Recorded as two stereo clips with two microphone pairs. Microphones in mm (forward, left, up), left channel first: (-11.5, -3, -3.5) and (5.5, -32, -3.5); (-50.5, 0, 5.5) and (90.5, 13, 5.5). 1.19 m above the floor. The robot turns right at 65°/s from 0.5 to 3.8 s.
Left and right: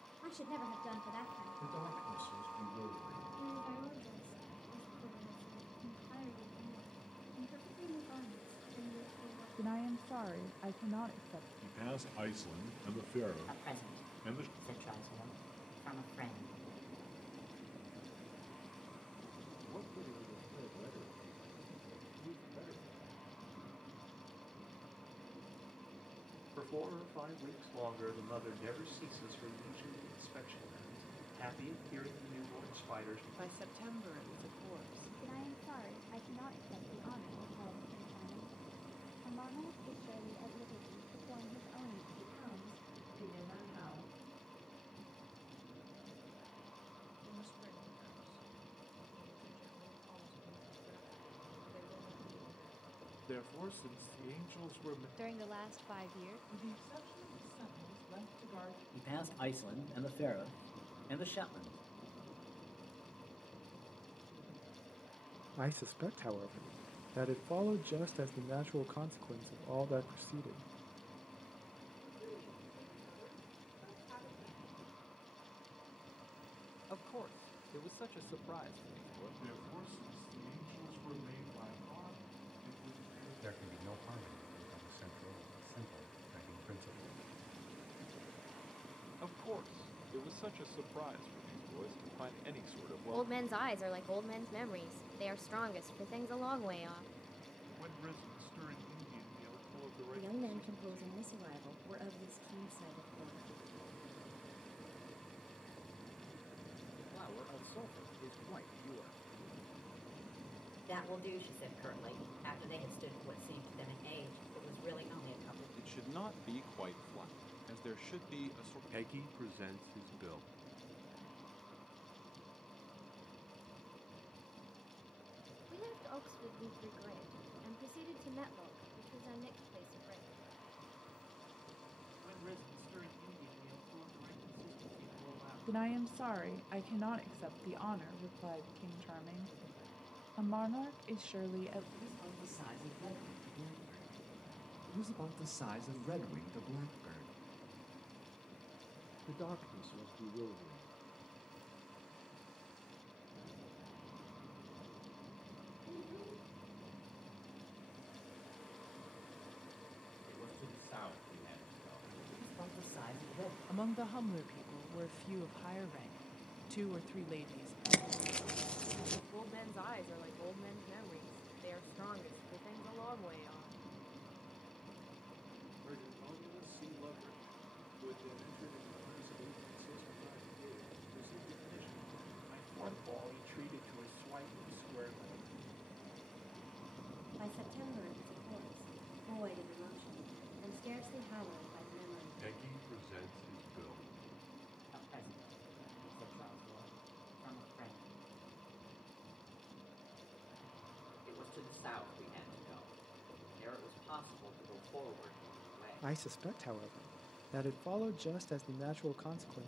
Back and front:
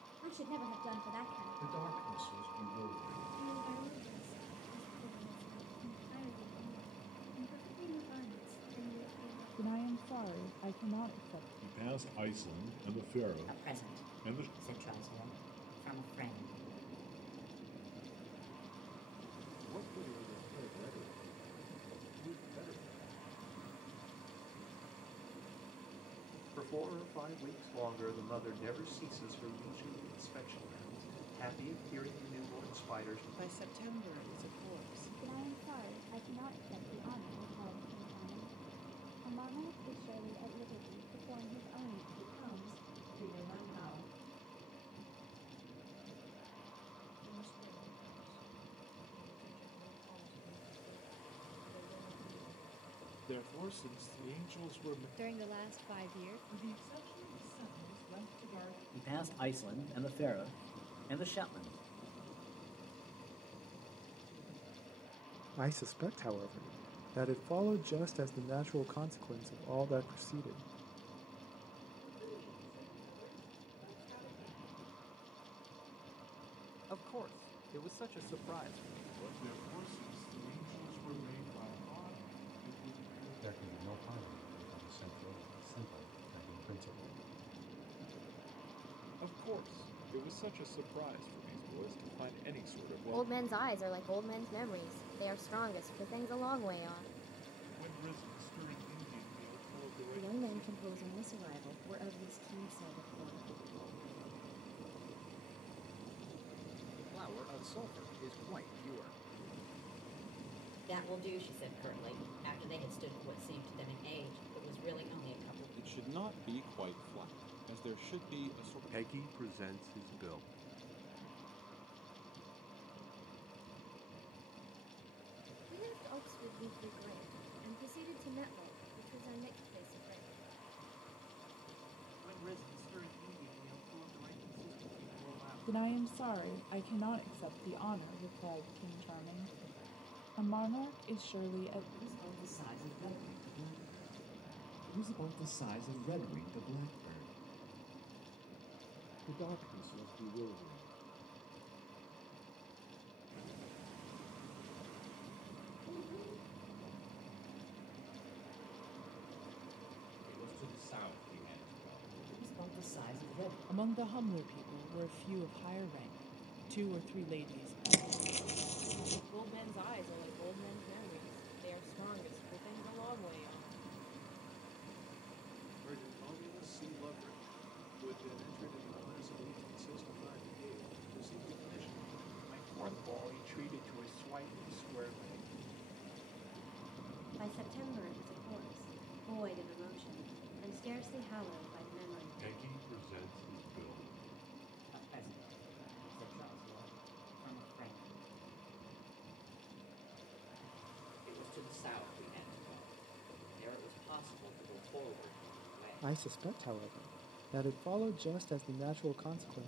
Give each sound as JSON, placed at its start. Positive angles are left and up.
{"t": 0.2, "sound": "a woman speaking", "azimuth_deg": 35, "distance_m": 1.3}
{"t": 1.6, "sound": "a man speaking", "azimuth_deg": 95, "distance_m": 5.5}
{"t": 3.4, "sound": "a woman speaking", "azimuth_deg": 150, "distance_m": 3.5}
{"t": 9.6, "sound": "a woman speaking", "azimuth_deg": -130, "distance_m": 0.6}
{"t": 11.6, "sound": "a man speaking", "azimuth_deg": 20, "distance_m": 1.3}
{"t": 13.5, "sound": "a man speaking", "azimuth_deg": 170, "distance_m": 3.5}
{"t": 19.6, "sound": "a man speaking", "azimuth_deg": 85, "distance_m": 1.5}
{"t": 26.6, "sound": "a man speaking", "azimuth_deg": -100, "distance_m": 3.5}
{"t": 33.4, "sound": "a woman speaking", "azimuth_deg": -15, "distance_m": 1.6}
{"t": 35.2, "sound": "a woman speaking", "azimuth_deg": 60, "distance_m": 0.6}
{"t": 42.1, "sound": "a woman speaking", "azimuth_deg": -105, "distance_m": 6.0}
{"t": 47.2, "sound": "a woman speaking", "azimuth_deg": -130, "distance_m": 4.0}
{"t": 53.3, "sound": "a man speaking", "azimuth_deg": 140, "distance_m": 1.8}
{"t": 55.2, "sound": "a woman speaking", "azimuth_deg": 5, "distance_m": 0.5}
{"t": 56.5, "sound": "a woman speaking", "azimuth_deg": 180, "distance_m": 5.5}
{"t": 58.9, "sound": "a man speaking", "azimuth_deg": 110, "distance_m": 1.7}
{"t": 65.6, "sound": "a man speaking", "azimuth_deg": -65, "distance_m": 0.8}
{"t": 72.0, "sound": "a woman speaking", "azimuth_deg": 165, "distance_m": 4.0}
{"t": 76.9, "sound": "a man speaking", "azimuth_deg": 110, "distance_m": 1.0}
{"t": 79.4, "sound": "a man speaking", "azimuth_deg": -110, "distance_m": 9.5}
{"t": 83.4, "sound": "a man speaking", "azimuth_deg": -50, "distance_m": 3.0}
{"t": 89.2, "sound": "a man speaking", "azimuth_deg": -5, "distance_m": 0.8}
{"t": 93.1, "sound": "a woman speaking", "azimuth_deg": 180, "distance_m": 0.6}
{"t": 97.8, "sound": "a man speaking", "azimuth_deg": -15, "distance_m": 1.4}
{"t": 100.2, "sound": "a woman speaking", "azimuth_deg": -60, "distance_m": 1.5}
{"t": 107.1, "sound": "a man speaking", "azimuth_deg": 90, "distance_m": 1.0}
{"t": 110.8, "sound": "a woman speaking", "azimuth_deg": 145, "distance_m": 5.0}
{"t": 115.8, "sound": "a man speaking", "azimuth_deg": 50, "distance_m": 0.9}
{"t": 118.9, "sound": "a man speaking", "azimuth_deg": -65, "distance_m": 0.8}
{"t": 125.7, "sound": "a woman speaking", "azimuth_deg": 0, "distance_m": 1.5}
{"t": 132.2, "sound": "a man speaking", "azimuth_deg": -70, "distance_m": 4.0}
{"t": 135.7, "sound": "a woman speaking", "azimuth_deg": -120, "distance_m": 1.0}
{"t": 141.9, "sound": "a man speaking", "azimuth_deg": -130, "distance_m": 7.5}
{"t": 144.9, "sound": "a man speaking", "azimuth_deg": -145, "distance_m": 1.7}
{"t": 149.3, "sound": "a man speaking", "azimuth_deg": 180, "distance_m": 0.8}
{"t": 155.8, "sound": "a child speaking", "azimuth_deg": -120, "distance_m": 9.0}
{"t": 160.3, "sound": "a man speaking", "azimuth_deg": 150, "distance_m": 5.0}
{"t": 162.3, "sound": "a man speaking", "azimuth_deg": 165, "distance_m": 5.5}
{"t": 163.7, "sound": "a woman speaking", "azimuth_deg": 45, "distance_m": 0.6}
{"t": 167.8, "sound": "a bird", "azimuth_deg": 170, "distance_m": 0.7}
{"t": 169.3, "sound": "a woman speaking", "azimuth_deg": 145, "distance_m": 0.9}
{"t": 175.8, "sound": "a man speaking", "azimuth_deg": -80, "distance_m": 3.0}
{"t": 182.5, "sound": "a man speaking", "azimuth_deg": -80, "distance_m": 3.0}
{"t": 187.4, "sound": "a woman speaking", "azimuth_deg": -80, "distance_m": 1.9}
{"t": 192.4, "sound": "a man speaking", "azimuth_deg": -160, "distance_m": 4.5}
{"t": 194.9, "sound": "a man speaking", "azimuth_deg": 160, "distance_m": 3.0}
{"t": 201.3, "sound": "a man speaking", "azimuth_deg": 160, "distance_m": 4.5}
{"t": 206.0, "sound": "a man speaking", "azimuth_deg": 30, "distance_m": 0.7}